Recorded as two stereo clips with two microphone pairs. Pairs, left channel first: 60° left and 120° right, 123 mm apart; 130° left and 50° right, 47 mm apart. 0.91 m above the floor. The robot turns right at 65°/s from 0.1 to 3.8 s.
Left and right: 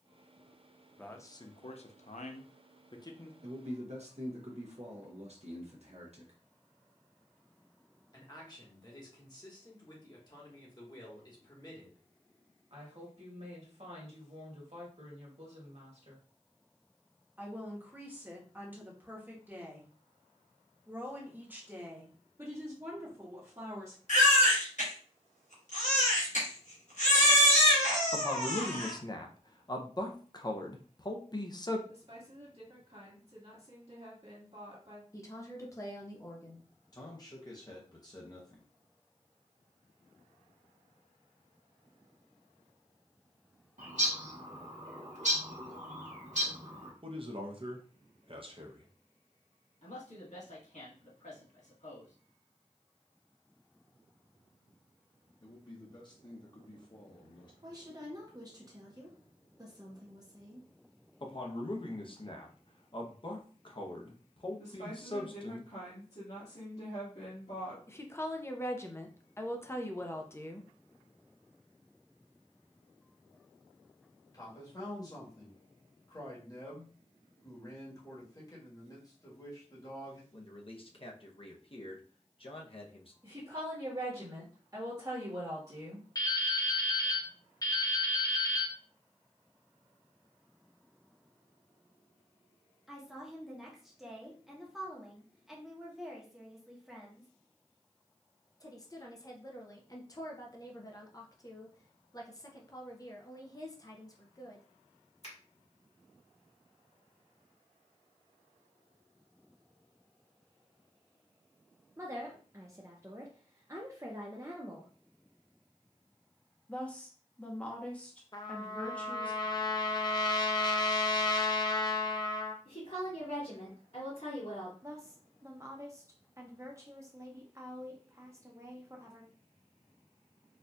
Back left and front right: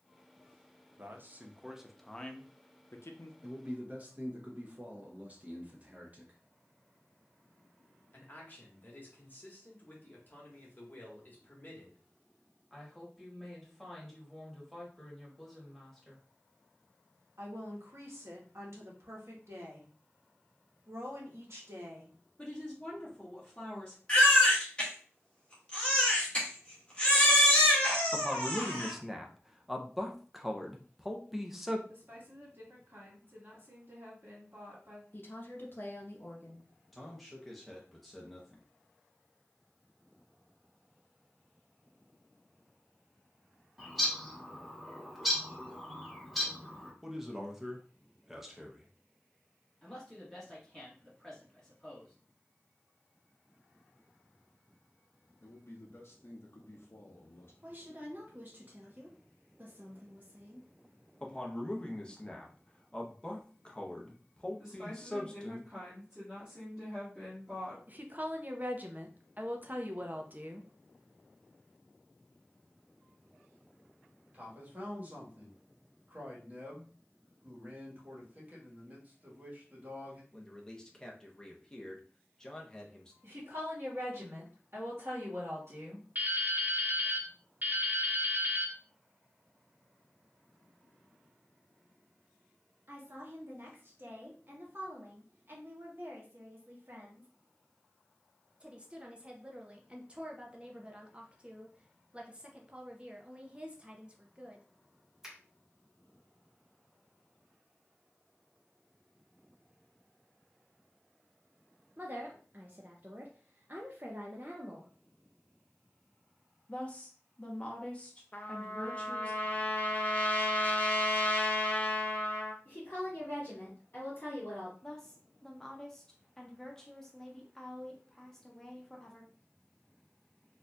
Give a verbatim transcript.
Thus, in course of time, the kitten... It would be the best thing that could befall a lusty infant heretic. An action that is consistent with the autonomy of the will is permitted. I hope you mayn't find you've warmed a viper in your bosom, master. I will increase it unto the perfect day. Grow in each day. But it is wonderful what flowers... Upon removing this nap, a buff-colored, pulpy soap... The spices of different kinds did not seem to have been bought by... He taught her to play on the organ. Tom shook his head, but said nothing. What is it, Arthur? Asked Harry. I must do the best I can for the present, I suppose. It will be the best thing that could befall a lusty... Why should I not wish to tell you? The something was saying. Upon removing this nap, a buff-colored, pulpy substance... The spices of different kinds did not seem to have been bought. If you call in your regiment, I will tell you what I'll do. Tom has found something, cried Neb, who ran toward a thicket in the midst of which the dog... When the released captive reappeared, John had him... If you call in your regiment, I will tell you what I'll do. I saw him the next day and the following, and we were very seriously friends. Teddy stood on his head literally and tore about the neighborhood on Octu like a second Paul Revere, only his tidings were good. Mother, I said afterward, I'm afraid I'm an animal. Thus, the modest and virtuous... If you call in your regiment, I will tell you what I'll... Thus, the modest and virtuous Lady Owlie passed away forever.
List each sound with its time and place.
1.0 s a man speaking: 20° right, 0.6 m; by 3.3 s 130° left, 0.6 m
3.4 s a man speaking: 125° right, 0.9 m; by 6.3 s 100° right, 0.9 m
8.1 s a man speaking: 100° left, 1.2 m
12.7 s a woman speaking: 145° right, 1.4 m
17.4 s a woman speaking: 45° right, 1.2 m
22.4 s a woman speaking: 165° right, 0.9 m
24.1 s a baby crying: 65° left, 1.2 m
28.1 s a man speaking: 35° left, 0.5 m
31.9 s a woman speaking: 85° right, 1.7 m
35.1 s a woman speaking: 115° left, 0.8 m
36.9 s a man speaking: 45° left, 0.7 m
43.8 s a bird: 140° right, 1.2 m
47.0 s a man speaking: 130° right, 0.6 m
49.8 s a man speaking: 55° left, 1.6 m
55.4 s a man speaking: 110° left, 0.7 m
57.6 s a woman speaking: 75° right, 0.8 m
61.2 s a man speaking: 70° left, 0.7 m
64.6 s a woman speaking: 35° left, 1.5 m
67.9 s a woman speaking: 5° right, 0.6 m
74.3 s a man speaking: straight ahead, 1.3 m
80.3 s a man speaking: 60° left, 0.7 m
83.2 s a woman speaking: 60° right, 1.4 m
86.2 s dripping: straight ahead, 0.6 m
92.9 s a woman speaking: 35° right, 1.1 m
98.6 s a woman speaking: 10° left, 0.6 m
105.2 s a finger snap: 30° left, 2 m
112.0 s a woman speaking: 65° right, 0.5 m
116.7 s a woman speaking: 125° left, 0.8 m
118.3 s a trumpet: 100° left, 0.5 m
122.7 s a woman speaking: 85° left, 2 m
124.8 s a woman speaking: 160° right, 0.8 m